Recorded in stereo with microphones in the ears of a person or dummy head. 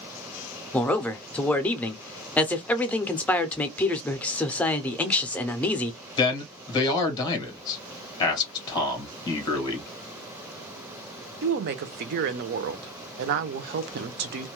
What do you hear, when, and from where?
0.7 s a man speaking: 10° left (ahead or behind), 0.5 m
6.2 s a man speaking: 25° left (ahead or behind), 1.5 m
11.4 s a woman speaking: 55° right (ahead or behind), 0.6 m